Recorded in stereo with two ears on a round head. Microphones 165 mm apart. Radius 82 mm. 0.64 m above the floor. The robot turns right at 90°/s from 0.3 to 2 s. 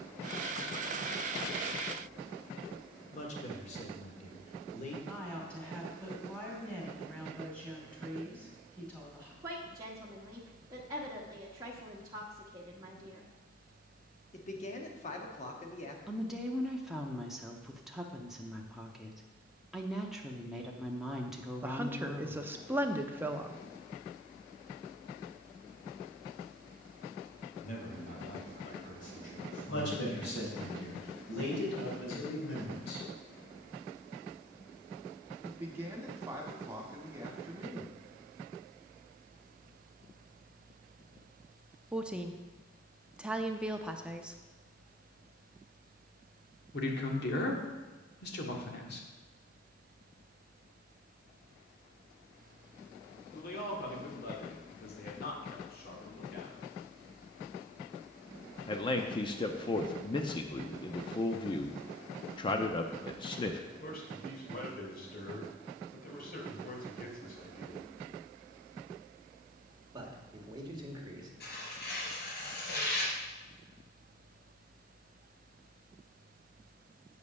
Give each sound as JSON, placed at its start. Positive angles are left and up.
{"t": 3.1, "sound": "a man speaking", "side_deg": 35, "distance_m": 1.6}
{"t": 5.1, "sound": "a woman speaking", "side_deg": 5, "distance_m": 2.5}
{"t": 9.4, "sound": "a woman speaking", "side_deg": -20, "distance_m": 1.1}
{"t": 14.3, "sound": "a man speaking", "side_deg": 40, "distance_m": 1.3}
{"t": 16.1, "sound": "a woman speaking", "side_deg": 0, "distance_m": 0.8}
{"t": 21.6, "sound": "a woman speaking", "side_deg": -10, "distance_m": 0.7}
{"t": 27.6, "sound": "a man speaking", "side_deg": 45, "distance_m": 3.0}
{"t": 29.7, "sound": "a man speaking", "side_deg": 70, "distance_m": 4.0}
{"t": 35.4, "sound": "a man speaking", "side_deg": -15, "distance_m": 1.6}
{"t": 41.9, "sound": "a woman speaking", "side_deg": -5, "distance_m": 0.6}
{"t": 46.7, "sound": "a man speaking", "side_deg": 60, "distance_m": 1.6}
{"t": 53.3, "sound": "a man speaking", "side_deg": 55, "distance_m": 2.0}
{"t": 58.7, "sound": "a man speaking", "side_deg": 25, "distance_m": 0.6}
{"t": 63.8, "sound": "a man speaking", "side_deg": 50, "distance_m": 2.5}
{"t": 69.9, "sound": "a man speaking", "side_deg": -25, "distance_m": 1.7}
{"t": 71.4, "sound": "tearing paper", "side_deg": 60, "distance_m": 3.5}